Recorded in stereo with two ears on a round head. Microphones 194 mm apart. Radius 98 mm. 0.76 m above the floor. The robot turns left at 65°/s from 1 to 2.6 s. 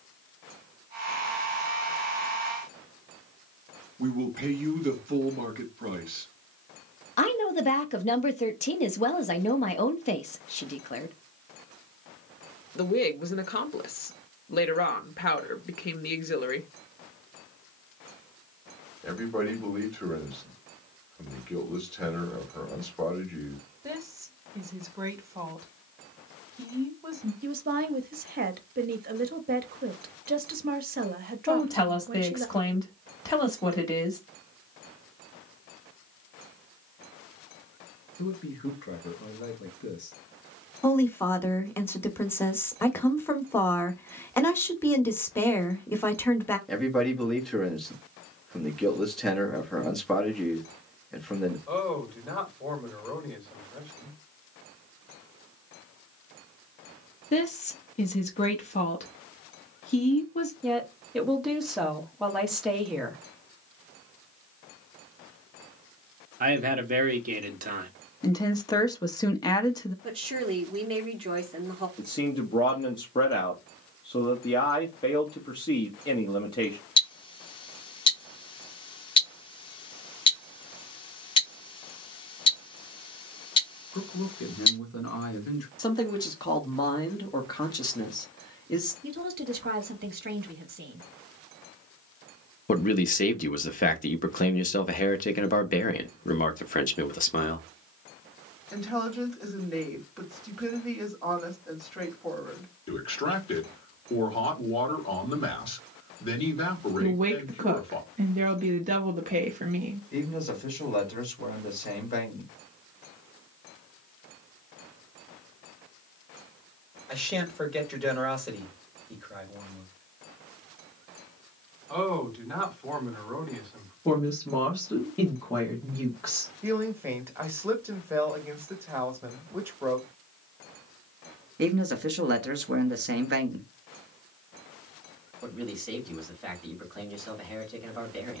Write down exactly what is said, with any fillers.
We will pay you the full market price. I know the back of number thirteen as well as I know my own face, she declared. The wig was an accomplice. Later on, powder became the auxiliary. Everybody believed her innocent, from the guiltless tenor of her unspotted youth. This is his great fault. He was... He was lying with his head beneath a little bed quilt, just as Marcella had dropped. Don't tell us, they exclaimed. Tell us what it is. Who would be Hoopdriver on a night like this? Holy Father, answered the princess, I come from far, and I should be in despair if I turned back. Everybody believed her innocent, from the guiltless tenor of her unspotted youth, and from the... Oh, do not form an erroneous impression. This is his great fault. He was... Yet it will do so while I stay here. I have had a variegated time. Intense thirst was soon added to the... But surely we may rejoice in the hope. It seemed to broaden and spread out, so that the eye failed to perceive any limitation. Brooke looked at him with an eye of interest. Something which is called mind or consciousness is... You told us to describe something strange we have seen. What really saved you was the fact that you proclaimed yourself a heretic and a barbarian, remarked the Frenchman with a smile. Intelligence is a knave, but stupidity is honest and straightforward. You extract it, pour hot water on the mass, then evaporate You'll wake and the purify. Cook, and there'll be the devil to pay for me. Even his official letters were in the same vein. I shan't forget your generosity, he cried warmly. Oh, do not form an erroneous impression. For Miss Marston? Inquired Mewks. Feeling faint, I slipped and fell against the talisman, which broke. Even his official letters were in the same vein. What really saved you was the fact that you proclaimed yourself a heretic and a barbarian,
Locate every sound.
4.0 s a man speaking: 40° right (ahead or behind), 1.5 m
7.2 s a woman speaking: 30° left (ahead or behind), 0.6 m
12.8 s a woman speaking: 45° left (ahead or behind), 0.6 m
19.0 s a man speaking: 5° left (ahead or behind), 2 m
23.8 s a woman speaking: 15° right (ahead or behind), 1.0 m
27.4 s a woman speaking: 45° right (ahead or behind), 0.7 m
31.5 s a woman speaking: 15° left (ahead or behind), 1.0 m
38.2 s a man speaking: 55° left (ahead or behind), 1.5 m
40.8 s a woman speaking: 10° left (ahead or behind), 0.8 m
46.7 s a man speaking: centre (ahead or behind), 1.1 m
51.7 s a man speaking: 5° left (ahead or behind), 2.5 m
57.3 s a woman speaking: 30° left (ahead or behind), 0.7 m
60.6 s a woman speaking: centre (ahead or behind), 1.1 m
66.4 s a man speaking: 35° right (ahead or behind), 0.7 m
68.2 s a woman speaking: 20° left (ahead or behind), 0.5 m
70.0 s a woman speaking: 25° right (ahead or behind), 1.5 m
72.0 s a man speaking: 20° left (ahead or behind), 0.9 m
77.0 s ticking: 25° left (ahead or behind), 0.5 m
83.9 s a man speaking: 70° left (ahead or behind), 1.6 m
85.8 s a man speaking: 20° left (ahead or behind), 1.1 m
89.0 s a woman speaking: 45° right (ahead or behind), 1.3 m
92.7 s a man speaking: 35° left (ahead or behind), 0.6 m
98.7 s a woman speaking: centre (ahead or behind), 2.5 m
102.9 s a man speaking: 25° left (ahead or behind), 1.7 m
107.0 s a woman speaking: 35° right (ahead or behind), 0.6 m
110.1 s a man speaking: 35° left (ahead or behind), 2.0 m
117.1 s a man speaking: centre (ahead or behind), 2 m
121.9 s a man speaking: centre (ahead or behind), 2.5 m
124.0 s a woman speaking: 10° left (ahead or behind), 1.6 m
126.6 s a man speaking: 10° right (ahead or behind), 1.0 m
131.6 s a man speaking: 50° right (ahead or behind), 0.8 m
135.4 s a man speaking: centre (ahead or behind), 2.5 m